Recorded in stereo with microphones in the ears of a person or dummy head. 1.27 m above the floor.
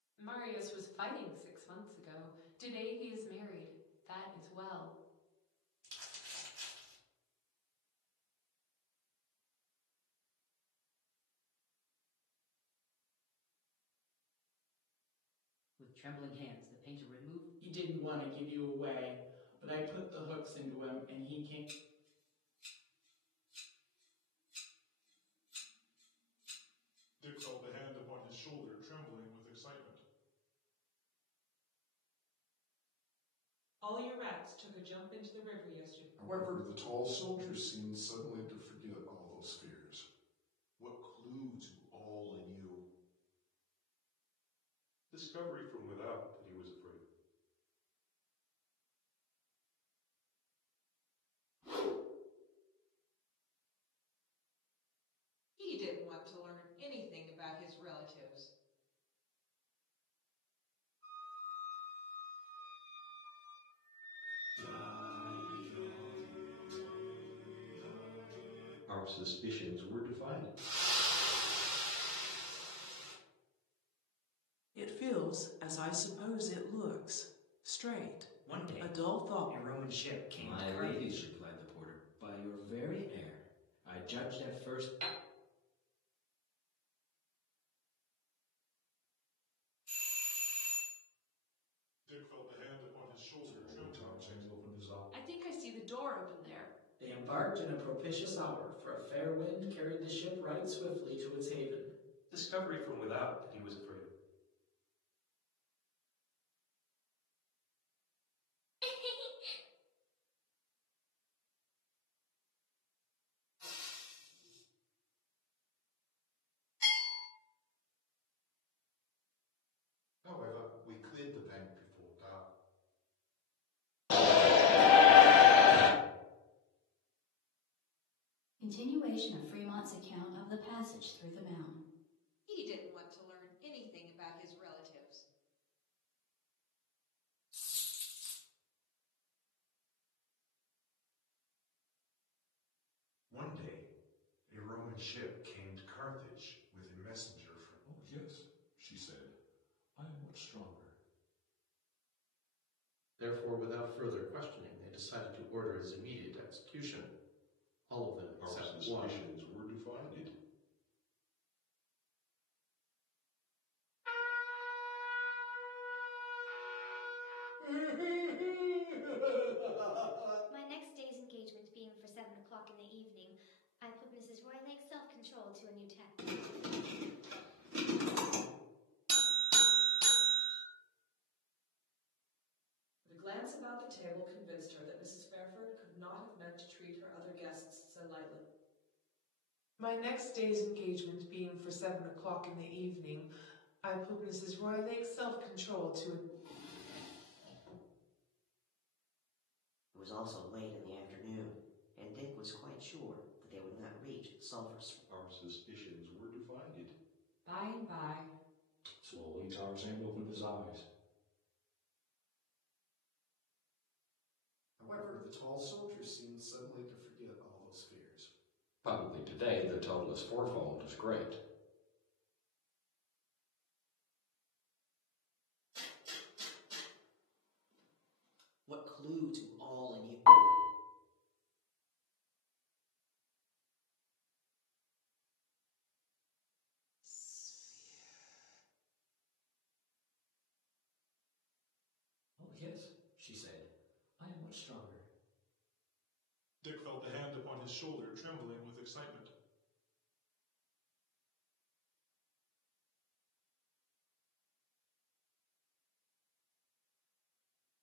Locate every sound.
0.2 s a woman speaking: 75° left (ahead or behind), 1.0 m
5.8 s crumpling: 60° right (ahead or behind), 1.1 m
15.8 s a man speaking: 10° left (ahead or behind), 0.5 m
17.6 s a woman speaking: 65° right (ahead or behind), 0.9 m
21.7 s scissors: centre (ahead or behind), 0.7 m
27.2 s a man speaking: 20° left (ahead or behind), 0.8 m
33.8 s a woman speaking: 25° right (ahead or behind), 0.8 m
36.2 s a man speaking: 15° right (ahead or behind), 1.0 m
40.8 s a man speaking: 15° left (ahead or behind), 1.1 m
45.1 s a man speaking: 35° left (ahead or behind), 0.6 m
51.6 s a whoosh: 10° right (ahead or behind), 1.2 m
55.6 s a woman speaking: 5° left (ahead or behind), 1.1 m
61.0 s a flute: 55° right (ahead or behind), 1.3 m
64.6 s singing: 45° right (ahead or behind), 0.6 m
68.9 s a man speaking: 50° right (ahead or behind), 0.6 m
70.6 s a splash: 65° right (ahead or behind), 0.6 m
74.8 s a woman speaking: 60° left (ahead or behind), 0.6 m
78.5 s a man speaking: 50° left (ahead or behind), 0.9 m
80.4 s a man speaking: 20° left (ahead or behind), 0.5 m
85.0 s a piano: 40° right (ahead or behind), 0.5 m
89.9 s a doorbell: 20° right (ahead or behind), 1.0 m
92.1 s a man speaking: 55° right (ahead or behind), 1.1 m
93.4 s a man speaking: 60° right (ahead or behind), 1.0 m
95.1 s a woman speaking: 5° right (ahead or behind), 0.5 m
97.0 s a man speaking: 50° right (ahead or behind), 0.8 m
102.3 s a man speaking: 70° left (ahead or behind), 1.0 m
108.8 s a giggle: 5° left (ahead or behind), 0.9 m
113.6 s frying: 10° right (ahead or behind), 1.3 m
116.8 s a bell: 50° right (ahead or behind), 1.3 m
120.2 s a man speaking: 60° right (ahead or behind), 0.9 m
124.1 s a shout: 75° left (ahead or behind), 0.7 m
128.6 s a woman speaking: 85° left, 1.1 m
132.5 s a woman speaking: 75° left (ahead or behind), 0.7 m
137.5 s a dropped coin: 40° left (ahead or behind), 0.7 m
143.3 s a man speaking: 25° right (ahead or behind), 0.9 m
147.8 s a man speaking: 80° left, 1.2 m
153.2 s a man speaking: 65° right (ahead or behind), 0.6 m
158.4 s a man speaking: 40° left (ahead or behind), 0.9 m
164.1 s a trumpet: 10° left (ahead or behind), 0.5 m
167.6 s laughter: 15° right (ahead or behind), 1.0 m
170.5 s a woman speaking: 40° left (ahead or behind), 0.6 m
176.2 s chewing: 60° right (ahead or behind), 0.7 m
179.1 s a buzzer: 30° right (ahead or behind), 0.5 m
183.1 s a woman speaking: 25° right (ahead or behind), 0.9 m
189.8 s a woman speaking: 80° left, 1.0 m
196.3 s a drawer: 55° left (ahead or behind), 1.0 m
199.9 s a man speaking: 10° left (ahead or behind), 0.6 m
205.1 s a man speaking: 40° right (ahead or behind), 0.8 m
207.5 s a woman speaking: 45° right (ahead or behind), 0.5 m
209.0 s a man speaking: 40° right (ahead or behind), 0.7 m
214.8 s a man speaking: 85° right, 1.0 m
218.8 s a man speaking: 85° left, 1.0 m
225.8 s a gunshot: 25° right (ahead or behind), 0.8 m
228.7 s a man speaking: 50° right (ahead or behind), 0.6 m
230.3 s a piano: 80° left, 1.2 m
237.0 s whispering: 50° left (ahead or behind), 0.6 m
242.4 s a man speaking: 75° right (ahead or behind), 1.1 m
246.6 s a man speaking: 65° right (ahead or behind), 0.6 m